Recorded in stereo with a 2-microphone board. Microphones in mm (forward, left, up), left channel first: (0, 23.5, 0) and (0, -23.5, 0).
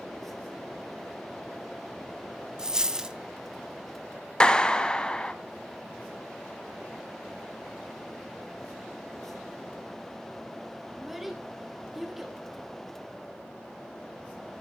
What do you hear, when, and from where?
2.6 s a dropped coin: 15° right (ahead or behind), 0.6 m
4.4 s a clap: 20° left (ahead or behind), 0.8 m
10.9 s a child speaking: 5° right (ahead or behind), 1.7 m